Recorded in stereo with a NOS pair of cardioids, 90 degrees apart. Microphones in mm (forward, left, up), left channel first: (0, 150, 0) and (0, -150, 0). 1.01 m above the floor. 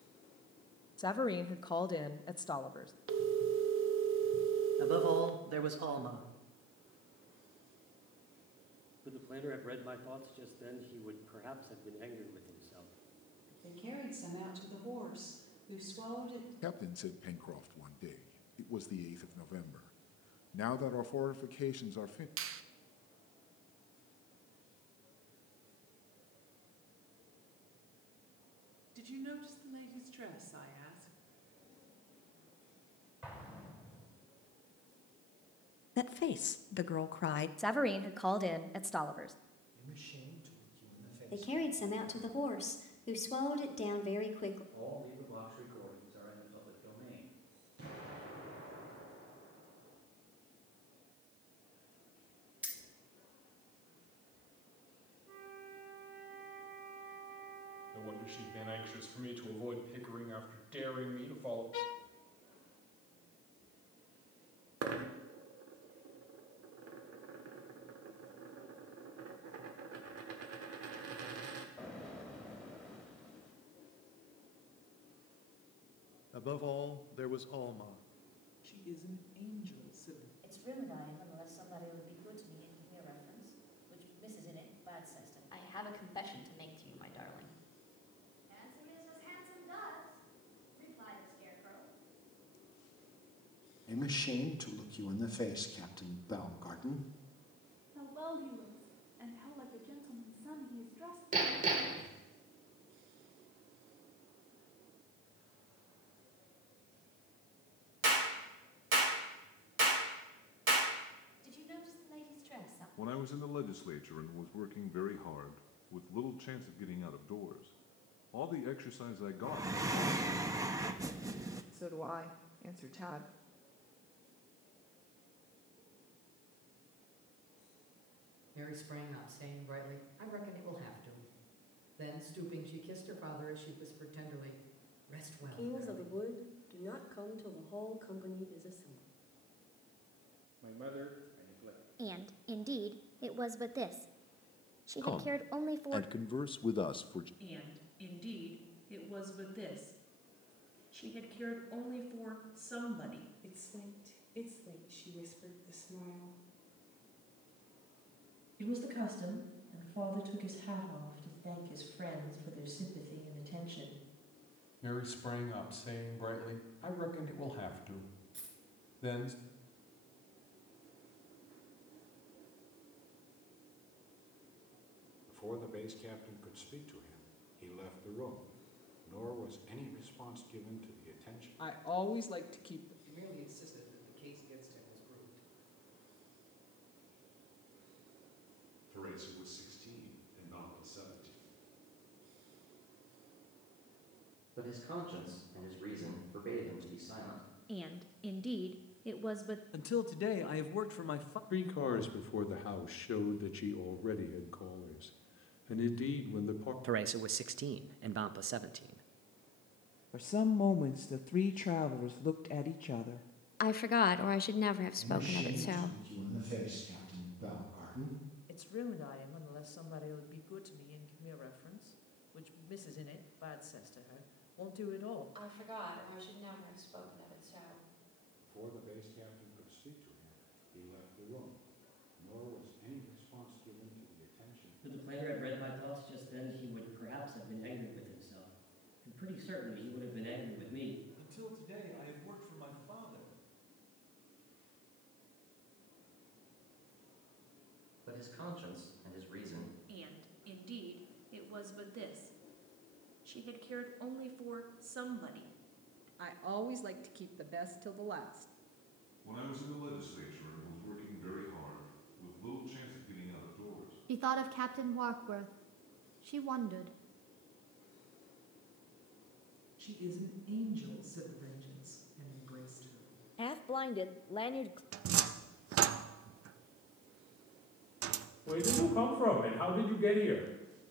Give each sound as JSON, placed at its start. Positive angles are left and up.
{"t": 1.0, "sound": "a woman speaking", "azimuth_deg": 15, "distance_m": 0.8}
{"t": 3.1, "sound": "a phone ringing", "azimuth_deg": -45, "distance_m": 1.0}
{"t": 4.8, "sound": "a man speaking", "azimuth_deg": -60, "distance_m": 1.4}
{"t": 9.1, "sound": "a man speaking", "azimuth_deg": -5, "distance_m": 1.7}
{"t": 13.6, "sound": "a woman speaking", "azimuth_deg": -25, "distance_m": 5.0}
{"t": 16.6, "sound": "a man speaking", "azimuth_deg": 60, "distance_m": 0.7}
{"t": 22.4, "sound": "a finger snap", "azimuth_deg": -50, "distance_m": 0.6}
{"t": 28.9, "sound": "a woman speaking", "azimuth_deg": -50, "distance_m": 1.9}
{"t": 33.2, "sound": "an explosion", "azimuth_deg": -5, "distance_m": 5.0}
{"t": 36.0, "sound": "a woman speaking", "azimuth_deg": 45, "distance_m": 0.6}
{"t": 37.6, "sound": "a woman speaking", "azimuth_deg": 0, "distance_m": 0.9}
{"t": 39.8, "sound": "a man speaking", "azimuth_deg": -50, "distance_m": 3.5}
{"t": 41.3, "sound": "a woman speaking", "azimuth_deg": 25, "distance_m": 1.6}
{"t": 44.7, "sound": "a man speaking", "azimuth_deg": -45, "distance_m": 3.5}
{"t": 47.8, "sound": "an explosion", "azimuth_deg": -60, "distance_m": 7.0}
{"t": 52.6, "sound": "keys jangling", "azimuth_deg": -5, "distance_m": 1.5}
{"t": 55.3, "sound": "a flute", "azimuth_deg": -65, "distance_m": 4.0}
{"t": 57.9, "sound": "a man speaking", "azimuth_deg": -5, "distance_m": 4.5}
{"t": 61.7, "sound": "a violin", "azimuth_deg": 55, "distance_m": 0.7}
{"t": 64.8, "sound": "a dropped coin", "azimuth_deg": -65, "distance_m": 1.4}
{"t": 71.8, "sound": "an explosion", "azimuth_deg": 0, "distance_m": 3.0}
{"t": 76.3, "sound": "a man speaking", "azimuth_deg": 45, "distance_m": 0.7}
{"t": 78.6, "sound": "a woman speaking", "azimuth_deg": 35, "distance_m": 1.8}
{"t": 80.4, "sound": "a woman speaking", "azimuth_deg": -10, "distance_m": 4.5}
{"t": 85.5, "sound": "a woman speaking", "azimuth_deg": 15, "distance_m": 2.5}
{"t": 88.5, "sound": "a woman speaking", "azimuth_deg": -65, "distance_m": 7.0}
{"t": 93.9, "sound": "a man speaking", "azimuth_deg": 15, "distance_m": 1.6}
{"t": 98.0, "sound": "a woman speaking", "azimuth_deg": -10, "distance_m": 2.0}
{"t": 101.3, "sound": "hammering", "azimuth_deg": -25, "distance_m": 2.0}
{"t": 108.0, "sound": "a clap", "azimuth_deg": -50, "distance_m": 4.0}
{"t": 111.4, "sound": "a woman speaking", "azimuth_deg": 0, "distance_m": 5.0}
{"t": 113.0, "sound": "a man speaking", "azimuth_deg": 65, "distance_m": 0.6}
{"t": 119.4, "sound": "breathing", "azimuth_deg": -10, "distance_m": 0.8}
{"t": 121.7, "sound": "a woman speaking", "azimuth_deg": 0, "distance_m": 0.9}
{"t": 128.6, "sound": "a man speaking", "azimuth_deg": -50, "distance_m": 3.5}
{"t": 135.4, "sound": "a woman speaking", "azimuth_deg": 10, "distance_m": 2.5}
{"t": 140.6, "sound": "a man speaking", "azimuth_deg": -55, "distance_m": 1.5}
{"t": 142.0, "sound": "a woman speaking", "azimuth_deg": -10, "distance_m": 0.7}
{"t": 145.0, "sound": "a man speaking", "azimuth_deg": 20, "distance_m": 0.6}
{"t": 147.4, "sound": "a woman speaking", "azimuth_deg": 0, "distance_m": 6.0}
{"t": 153.4, "sound": "a woman speaking", "azimuth_deg": 5, "distance_m": 5.0}
{"t": 158.6, "sound": "a woman speaking", "azimuth_deg": -35, "distance_m": 6.0}
{"t": 164.8, "sound": "a man speaking", "azimuth_deg": 20, "distance_m": 2.0}
{"t": 168.3, "sound": "a dropped coin", "azimuth_deg": -45, "distance_m": 4.0}
{"t": 175.3, "sound": "a man speaking", "azimuth_deg": 0, "distance_m": 3.0}
{"t": 181.6, "sound": "a woman speaking", "azimuth_deg": 20, "distance_m": 1.1}
{"t": 183.0, "sound": "a man speaking", "azimuth_deg": -70, "distance_m": 4.5}
{"t": 188.9, "sound": "a man speaking", "azimuth_deg": -65, "distance_m": 4.0}
{"t": 194.6, "sound": "a man speaking", "azimuth_deg": -40, "distance_m": 3.5}
{"t": 197.7, "sound": "a woman speaking", "azimuth_deg": 0, "distance_m": 0.7}
{"t": 199.7, "sound": "a man speaking", "azimuth_deg": 55, "distance_m": 0.9}
{"t": 201.5, "sound": "a man speaking", "azimuth_deg": 50, "distance_m": 1.2}
{"t": 206.8, "sound": "a man speaking", "azimuth_deg": -50, "distance_m": 0.7}
{"t": 210.1, "sound": "a woman speaking", "azimuth_deg": 30, "distance_m": 0.5}
{"t": 213.6, "sound": "a woman speaking", "azimuth_deg": 35, "distance_m": 0.6}
{"t": 215.0, "sound": "a man speaking", "azimuth_deg": -40, "distance_m": 5.5}
{"t": 218.5, "sound": "a woman speaking", "azimuth_deg": 60, "distance_m": 1.3}
{"t": 225.3, "sound": "a woman speaking", "azimuth_deg": -15, "distance_m": 5.0}
{"t": 228.4, "sound": "a man speaking", "azimuth_deg": -25, "distance_m": 2.0}
{"t": 234.8, "sound": "a man speaking", "azimuth_deg": -40, "distance_m": 6.0}
{"t": 241.2, "sound": "a man speaking", "azimuth_deg": -30, "distance_m": 5.0}
{"t": 248.1, "sound": "a man speaking", "azimuth_deg": -65, "distance_m": 4.0}
{"t": 249.9, "sound": "a woman speaking", "azimuth_deg": -65, "distance_m": 1.7}
{"t": 256.2, "sound": "a woman speaking", "azimuth_deg": -45, "distance_m": 1.0}
{"t": 259.2, "sound": "a man speaking", "azimuth_deg": -65, "distance_m": 7.5}
{"t": 264.1, "sound": "a woman speaking", "azimuth_deg": -70, "distance_m": 0.7}
{"t": 269.8, "sound": "a woman speaking", "azimuth_deg": -60, "distance_m": 7.0}
{"t": 273.4, "sound": "a woman speaking", "azimuth_deg": 20, "distance_m": 0.6}
{"t": 274.9, "sound": "a cupboard door", "azimuth_deg": -55, "distance_m": 0.5}
{"t": 278.5, "sound": "a man speaking", "azimuth_deg": 10, "distance_m": 2.5}